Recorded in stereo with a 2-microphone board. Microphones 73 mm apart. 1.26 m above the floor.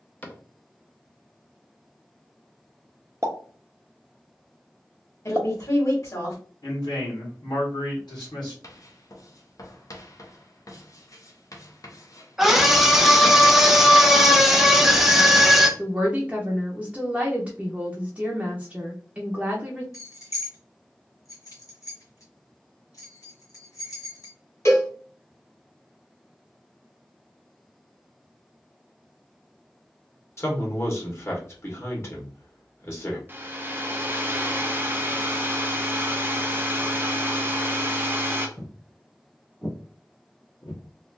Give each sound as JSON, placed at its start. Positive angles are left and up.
{"t": 0.2, "sound": "a cupboard door", "side_deg": 25, "distance_m": 0.5}
{"t": 3.2, "sound": "a pop", "side_deg": -40, "distance_m": 0.6}
{"t": 5.2, "sound": "a woman speaking", "side_deg": 45, "distance_m": 1.8}
{"t": 6.6, "sound": "a man speaking", "side_deg": 75, "distance_m": 1.8}
{"t": 8.6, "sound": "writing", "side_deg": 50, "distance_m": 0.7}
{"t": 12.4, "sound": "a scream", "side_deg": -5, "distance_m": 0.9}
{"t": 15.8, "sound": "a woman speaking", "side_deg": -15, "distance_m": 0.6}
{"t": 19.9, "sound": "keys jangling", "side_deg": 55, "distance_m": 1.4}
{"t": 24.6, "sound": "a cowbell", "side_deg": 40, "distance_m": 1.1}
{"t": 30.4, "sound": "a man speaking", "side_deg": 40, "distance_m": 1.3}
{"t": 33.3, "sound": "a hair dryer", "side_deg": -30, "distance_m": 0.5}
{"t": 38.6, "sound": "footsteps", "side_deg": 0, "distance_m": 1.4}